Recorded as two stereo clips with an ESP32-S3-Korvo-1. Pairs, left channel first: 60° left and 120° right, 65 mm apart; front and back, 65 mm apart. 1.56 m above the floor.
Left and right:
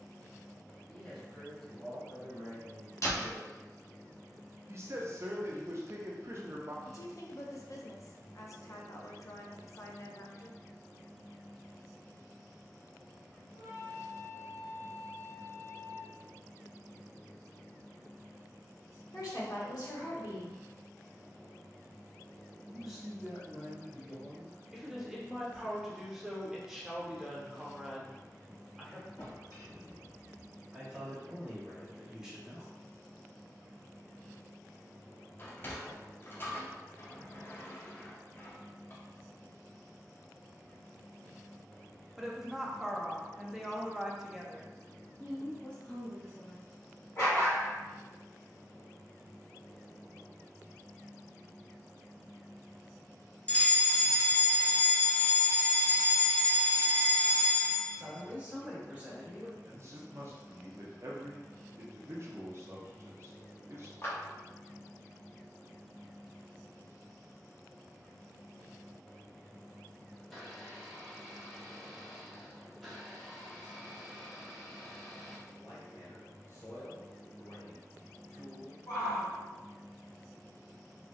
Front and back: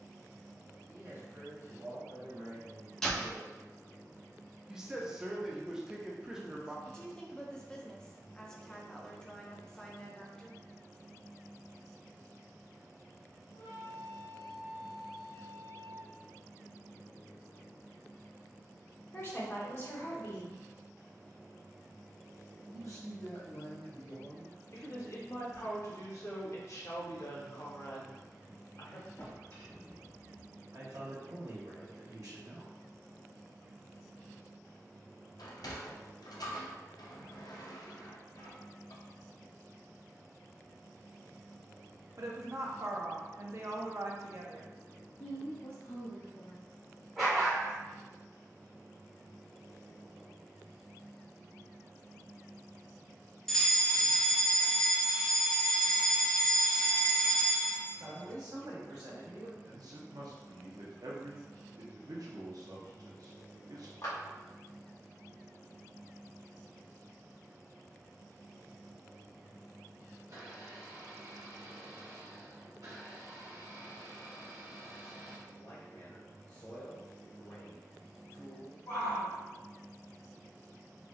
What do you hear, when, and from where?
0.9 s a man speaking: 135° left, 1.9 m
3.0 s a door slam: 80° left, 0.8 m
4.7 s a man speaking: 105° right, 0.6 m
6.8 s a woman speaking: 75° left, 0.5 m
13.5 s a flute: 170° right, 0.8 m
19.1 s a woman speaking: 50° left, 1.7 m
22.7 s a man speaking: 35° right, 1.1 m
24.7 s a woman speaking: 40° right, 0.9 m
29.2 s a drawer: 60° left, 1.9 m
30.7 s a man speaking: 160° left, 1.2 m
35.4 s a sliding door: 5° left, 0.5 m
42.2 s a woman speaking: 155° left, 0.6 m
45.2 s a woman speaking: 20° right, 0.6 m
47.1 s a dog barking: 85° left, 1.8 m
53.5 s a fire alarm: 80° left, 0.6 m
57.9 s a man speaking: 170° left, 1.3 m
59.6 s a man speaking: 165° right, 0.8 m
64.0 s a clap: 15° left, 0.9 m
70.2 s a blender: 150° left, 1.0 m
75.5 s a man speaking: 30° left, 1.5 m
78.9 s a shout: 35° left, 1.7 m